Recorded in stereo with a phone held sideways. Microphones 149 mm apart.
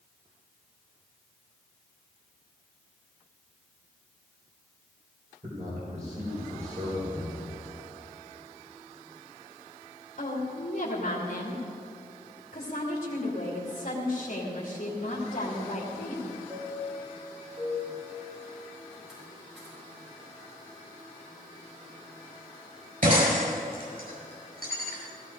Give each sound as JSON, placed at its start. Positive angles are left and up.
{"t": 5.4, "sound": "a man speaking", "side_deg": -55, "distance_m": 5.0}
{"t": 10.2, "sound": "a woman speaking", "side_deg": 55, "distance_m": 3.0}
{"t": 16.5, "sound": "a chime", "side_deg": -5, "distance_m": 7.5}
{"t": 23.0, "sound": "breaking glass", "side_deg": -65, "distance_m": 6.0}